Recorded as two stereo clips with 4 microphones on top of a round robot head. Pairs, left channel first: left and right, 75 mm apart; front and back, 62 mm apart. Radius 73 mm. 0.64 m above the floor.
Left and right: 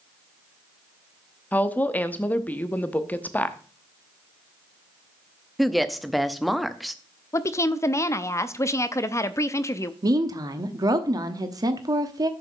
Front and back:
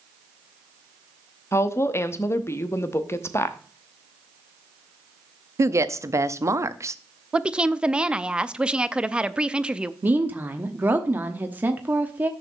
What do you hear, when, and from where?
1.5 s a woman speaking: 25° left, 1.0 m
5.6 s a woman speaking: straight behind, 0.7 m
7.3 s a woman speaking: 110° left, 0.7 m
10.0 s a woman speaking: 120° right, 1.1 m